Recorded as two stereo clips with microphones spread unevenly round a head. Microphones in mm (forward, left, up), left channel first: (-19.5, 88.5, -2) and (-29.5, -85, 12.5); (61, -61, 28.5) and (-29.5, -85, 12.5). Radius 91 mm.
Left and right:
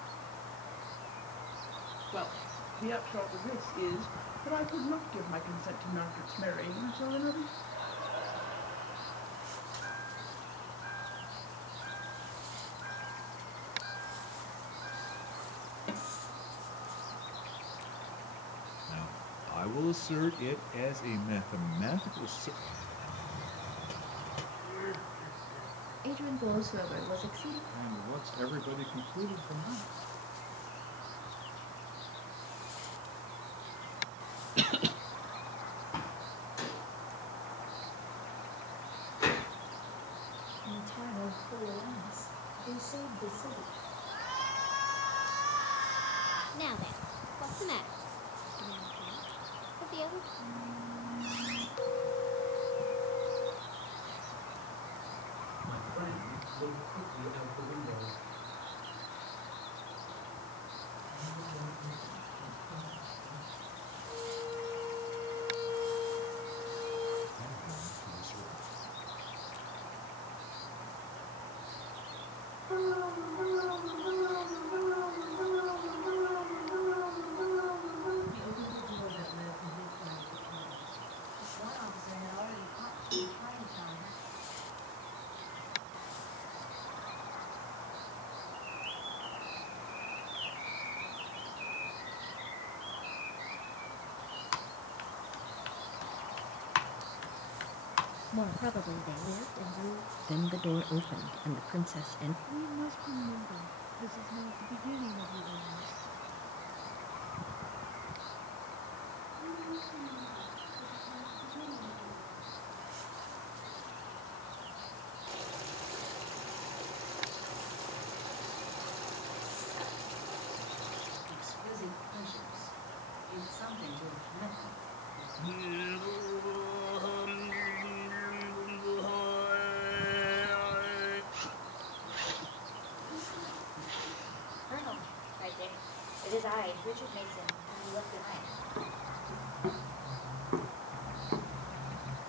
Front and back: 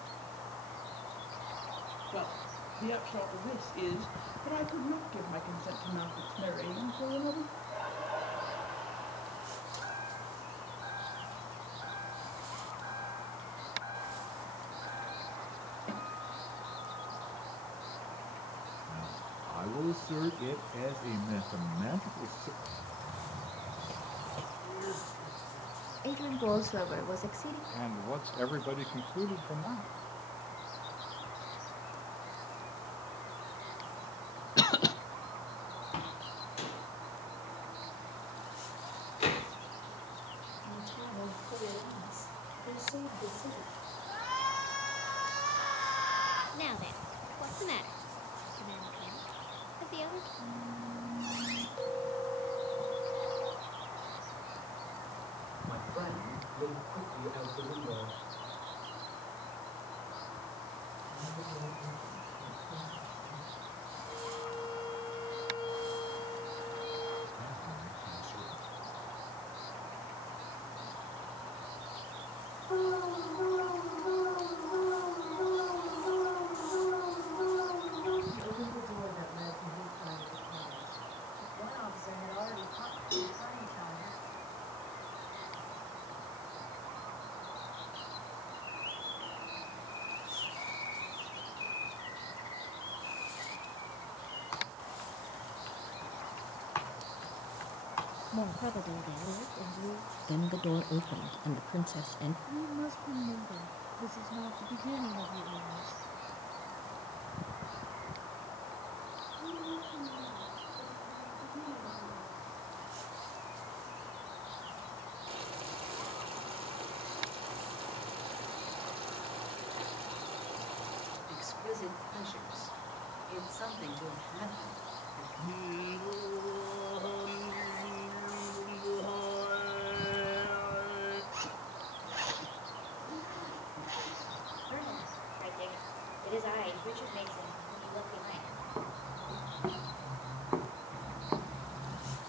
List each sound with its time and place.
2.1 s a woman speaking: 5° right, 3 m; by 7.5 s 65° left, 2 m
7.5 s laughter: 85° right, 6 m
9.7 s a chime: 110° right, 7 m
15.9 s a guitar: 140° left, 1.7 m
18.9 s a man speaking: 130° left, 0.9 m
22.6 s a hiss: 135° left, 1.7 m
24.6 s laughter: 30° left, 4 m
26.0 s a woman speaking: 50° right, 1.3 m
27.7 s a man speaking: 60° right, 1.0 m
34.6 s a cough: 35° right, 1.0 m
35.9 s a door slam: 15° left, 3 m
40.6 s a woman speaking: 10° left, 5 m
44.1 s a shout: 65° right, 9.5 m
46.5 s a woman speaking: 20° left, 0.7 m
50.4 s a squeak: 110° right, 4.5 m
51.8 s a phone ringing: 85° left, 0.6 m
55.7 s a man speaking: 105° right, 7 m
61.1 s a woman speaking: 100° right, 5 m
64.0 s a violin: 20° right, 4 m
67.4 s a man speaking: 40° left, 4.5 m
72.7 s an alarm: 20° right, 3.5 m
78.3 s a woman speaking: 110° right, 8.5 m
81.5 s a woman speaking: 50° right, 6 m
83.1 s a cowbell: 50° right, 5.5 m
88.5 s a bird: 30° right, 3.5 m
94.5 s typing on a keyboard: 80° left, 1.1 m
98.3 s a woman speaking: 50° left, 0.6 m
100.3 s a woman speaking: 5° right, 0.6 m
102.5 s a woman speaking: 130° right, 0.5 m
109.4 s a woman speaking: 75° right, 4.5 m
115.3 s boiling: 150° right, 2 m
121.3 s a woman speaking: 75° right, 4.5 m
125.4 s singing: 60° left, 0.8 m
131.3 s a zipper: 105° right, 3 m
134.7 s a woman speaking: 15° left, 6.5 m
138.5 s footsteps: 105° right, 5 m; by 142.2 s 60° right, 1.4 m